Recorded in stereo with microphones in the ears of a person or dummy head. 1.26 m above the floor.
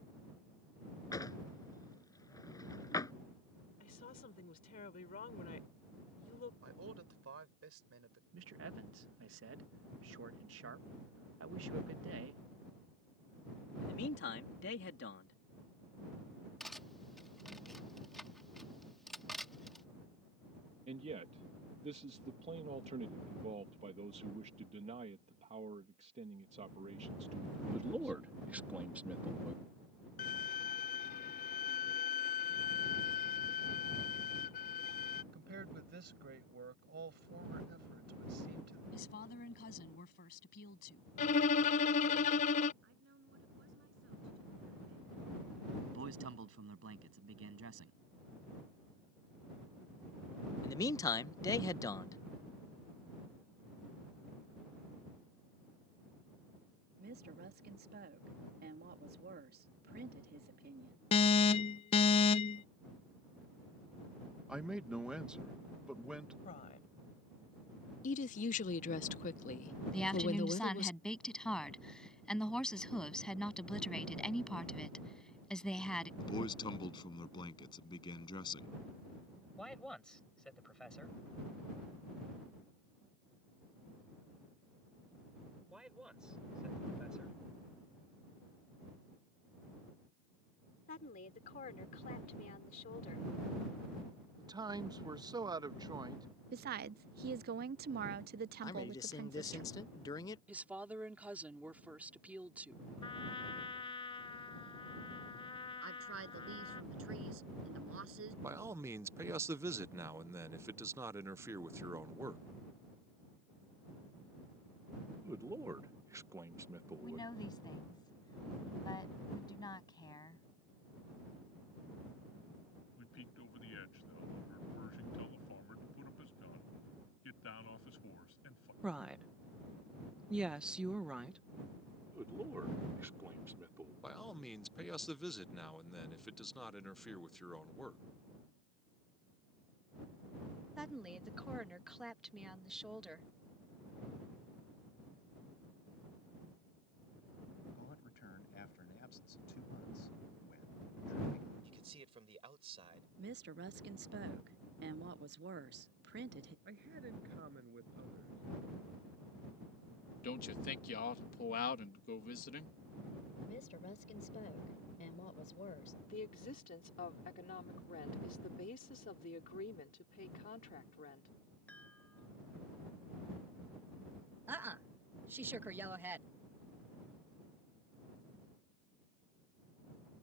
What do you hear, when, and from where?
1.1 s a drawer: 30° left (ahead or behind)
3.8 s a woman speaking: 55° left (ahead or behind)
6.6 s a man speaking: 80° right
8.3 s a man speaking: 65° right (ahead or behind)
13.8 s a man speaking: 65° left (ahead or behind)
16.6 s cutlery clinking: centre (ahead or behind)
20.9 s a man speaking: 30° right (ahead or behind)
27.7 s a man speaking: 15° right (ahead or behind)
30.2 s a violin: 50° left (ahead or behind)
35.3 s a man speaking: 50° right (ahead or behind)
38.9 s a woman speaking: 55° left (ahead or behind)
41.2 s a violin: 40° left (ahead or behind)
42.8 s a woman speaking: 60° right (ahead or behind)
45.9 s a man speaking: 85° right
50.6 s a man speaking: 20° left (ahead or behind)
57.0 s a woman speaking: 45° right (ahead or behind)
61.1 s an alarm: 35° left (ahead or behind)
64.5 s a man speaking: 10° right (ahead or behind)
66.4 s a woman speaking: 50° left (ahead or behind)
68.0 s a woman speaking: 40° left (ahead or behind)
69.9 s a woman speaking: centre (ahead or behind)
76.2 s a man speaking: 25° left (ahead or behind)
79.6 s a man speaking: 10° left (ahead or behind)
85.7 s a man speaking: centre (ahead or behind)
90.9 s a woman speaking: 55° left (ahead or behind)
94.4 s a man speaking: 15° right (ahead or behind)
96.5 s a woman speaking: 60° right (ahead or behind)
98.6 s a man speaking: 20° left (ahead or behind)
100.5 s a woman speaking: 15° right (ahead or behind)
103.0 s a trumpet: 35° left (ahead or behind)
105.8 s a woman speaking: 85° right
108.4 s a man speaking: 20° right (ahead or behind)
115.2 s a man speaking: 10° right (ahead or behind)
117.0 s a woman speaking: 30° left (ahead or behind)
123.0 s a man speaking: 90° left
128.8 s a woman speaking: 10° right (ahead or behind)
132.1 s a man speaking: 10° right (ahead or behind)
134.0 s a man speaking: centre (ahead or behind)
140.8 s a woman speaking: 5° right (ahead or behind)
147.8 s a man speaking: 60° left (ahead or behind)
151.6 s a man speaking: 40° right (ahead or behind)
153.2 s a woman speaking: 55° right (ahead or behind)
156.7 s a man speaking: 70° right (ahead or behind)
160.2 s a man speaking: 45° left (ahead or behind)
163.4 s a woman speaking: 45° left (ahead or behind)
166.0 s a woman speaking: 50° left (ahead or behind)
171.7 s a chime: 15° left (ahead or behind)
174.5 s a woman speaking: 15° right (ahead or behind)